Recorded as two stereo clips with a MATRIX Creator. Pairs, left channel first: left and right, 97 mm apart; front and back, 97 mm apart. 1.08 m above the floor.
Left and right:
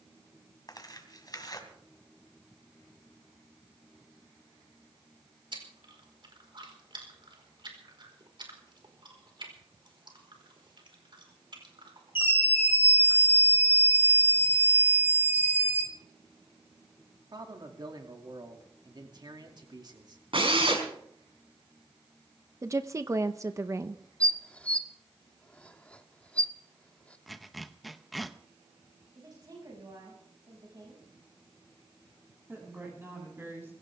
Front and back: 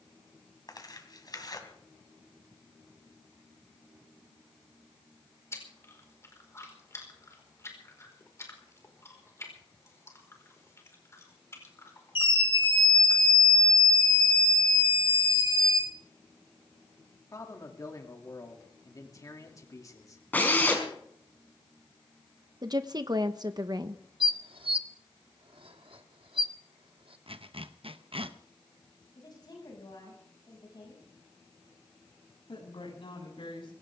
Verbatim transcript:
Problem of building a world and then tearing it to pieces. The gypsy glanced at the ring. You're just tinker, you are, said the king. Sitting right now in the very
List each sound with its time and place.
0.7 s tearing paper: 45° left, 2.5 m
5.5 s chewing: 60° right, 4.5 m
12.2 s a scream: 20° right, 9 m
17.3 s a man speaking: 50° right, 2.5 m
20.3 s a drill: 70° right, 5 m
22.6 s a woman speaking: 140° right, 0.9 m
24.2 s dishes clattering: 165° left, 1.3 m
27.3 s a zipper: straight behind, 0.9 m
29.1 s a woman speaking: 40° right, 6.5 m
32.5 s a woman speaking: 25° right, 7.5 m